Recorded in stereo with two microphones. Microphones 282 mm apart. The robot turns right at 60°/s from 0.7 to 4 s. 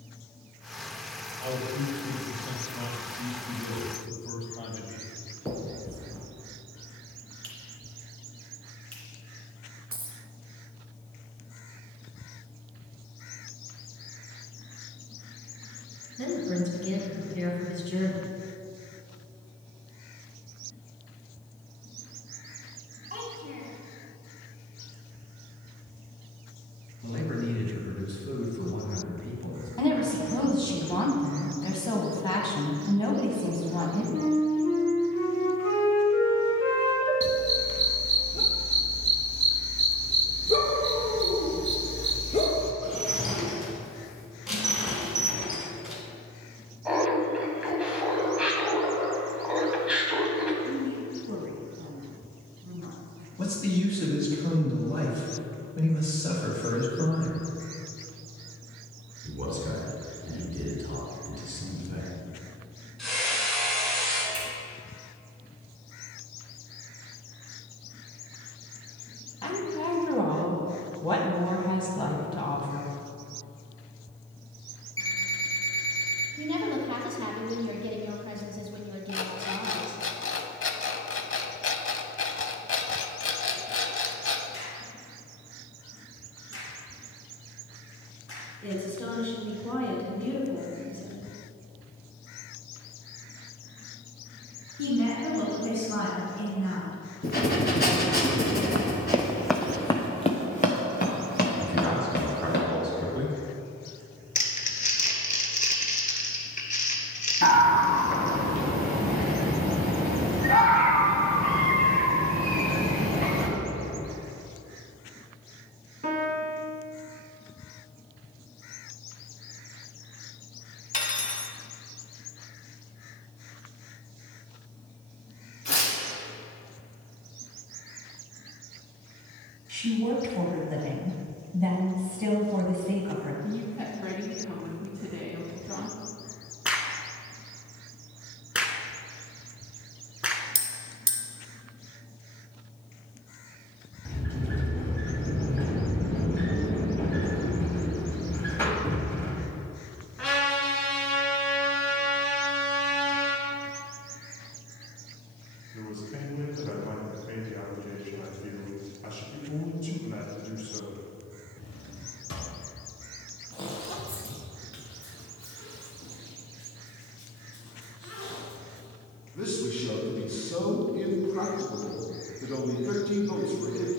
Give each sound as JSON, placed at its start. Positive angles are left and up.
{"t": 1.4, "sound": "a man speaking", "side_deg": -20, "distance_m": 1.1}
{"t": 5.5, "sound": "a finger snap", "side_deg": 5, "distance_m": 2.0}
{"t": 9.9, "sound": "a dropped coin", "side_deg": -35, "distance_m": 0.6}
{"t": 16.2, "sound": "a woman speaking", "side_deg": 50, "distance_m": 1.9}
{"t": 23.1, "sound": "a child speaking", "side_deg": -30, "distance_m": 1.5}
{"t": 27.0, "sound": "a man speaking", "side_deg": 35, "distance_m": 1.5}
{"t": 29.8, "sound": "a woman speaking", "side_deg": 15, "distance_m": 1.6}
{"t": 34.1, "sound": "a flute", "side_deg": 50, "distance_m": 1.5}
{"t": 37.2, "sound": "a dog barking", "side_deg": 25, "distance_m": 0.9}
{"t": 42.8, "sound": "dishes clattering", "side_deg": 0, "distance_m": 1.6}
{"t": 46.9, "sound": "laughter", "side_deg": -5, "distance_m": 1.5}
{"t": 50.6, "sound": "a woman speaking", "side_deg": -45, "distance_m": 1.5}
{"t": 53.4, "sound": "a man speaking", "side_deg": 10, "distance_m": 1.6}
{"t": 59.2, "sound": "a man speaking", "side_deg": -30, "distance_m": 2.0}
{"t": 63.0, "sound": "hammering", "side_deg": 0, "distance_m": 2.0}
{"t": 64.3, "sound": "a finger snap", "side_deg": 55, "distance_m": 2.0}
{"t": 69.4, "sound": "a woman speaking", "side_deg": 15, "distance_m": 1.4}
{"t": 75.0, "sound": "an alarm clock", "side_deg": 10, "distance_m": 1.3}
{"t": 76.4, "sound": "a woman speaking", "side_deg": -20, "distance_m": 1.2}
{"t": 79.1, "sound": "an alarm clock", "side_deg": 50, "distance_m": 0.6}
{"t": 84.5, "sound": "a crack", "side_deg": 55, "distance_m": 2.0}
{"t": 88.6, "sound": "a woman speaking", "side_deg": 5, "distance_m": 1.8}
{"t": 94.8, "sound": "a woman speaking", "side_deg": 60, "distance_m": 1.9}
{"t": 97.2, "sound": "breathing", "side_deg": 35, "distance_m": 1.8}
{"t": 98.8, "sound": "running footsteps", "side_deg": -45, "distance_m": 0.6}
{"t": 101.6, "sound": "a man speaking", "side_deg": -5, "distance_m": 1.1}
{"t": 104.3, "sound": "crumpling", "side_deg": 30, "distance_m": 1.0}
{"t": 107.4, "sound": "a scream", "side_deg": 30, "distance_m": 1.9}
{"t": 116.0, "sound": "a piano", "side_deg": -25, "distance_m": 1.0}
{"t": 120.9, "sound": "cutlery clinking", "side_deg": 25, "distance_m": 0.8}
{"t": 125.7, "sound": "tearing paper", "side_deg": 75, "distance_m": 2.5}
{"t": 129.7, "sound": "a woman speaking", "side_deg": -15, "distance_m": 1.5}
{"t": 133.4, "sound": "a woman speaking", "side_deg": 10, "distance_m": 1.8}
{"t": 136.7, "sound": "a crack", "side_deg": -5, "distance_m": 0.7}
{"t": 140.6, "sound": "a bell", "side_deg": -50, "distance_m": 0.8}
{"t": 144.1, "sound": "a sliding door", "side_deg": 10, "distance_m": 1.2}
{"t": 150.2, "sound": "a trumpet", "side_deg": 5, "distance_m": 2.5}
{"t": 155.7, "sound": "a man speaking", "side_deg": 30, "distance_m": 1.9}
{"t": 161.6, "sound": "a drawer", "side_deg": 70, "distance_m": 1.3}
{"t": 163.5, "sound": "footsteps", "side_deg": 15, "distance_m": 1.2}
{"t": 169.3, "sound": "a man speaking", "side_deg": 5, "distance_m": 2.0}